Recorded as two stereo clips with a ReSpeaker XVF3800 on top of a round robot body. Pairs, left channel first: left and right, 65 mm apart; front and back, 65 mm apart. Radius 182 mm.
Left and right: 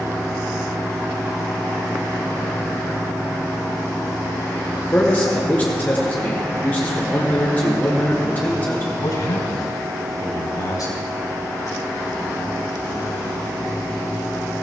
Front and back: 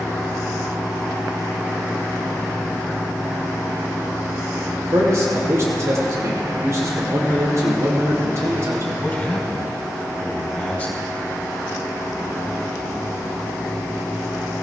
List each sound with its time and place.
4.8 s a man speaking: 150° left, 2 m
9.0 s a man speaking: 75° left, 4 m